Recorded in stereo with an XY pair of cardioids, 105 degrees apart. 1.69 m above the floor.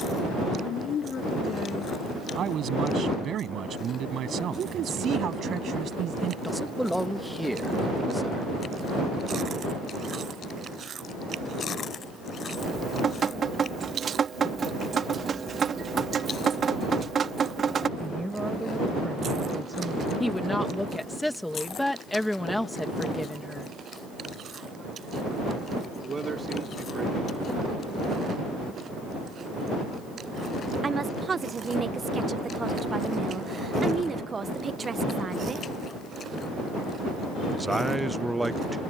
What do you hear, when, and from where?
0.5 s a woman speaking: 50° left
2.4 s a man speaking: 60° right
4.6 s a woman speaking: 60° right
6.4 s a man speaking: straight ahead
12.6 s dripping: 45° right
18.0 s a woman speaking: 15° right
20.2 s a woman speaking: 10° left
26.0 s a man speaking: 35° right
30.8 s a woman speaking: 35° right
37.5 s a man speaking: 10° right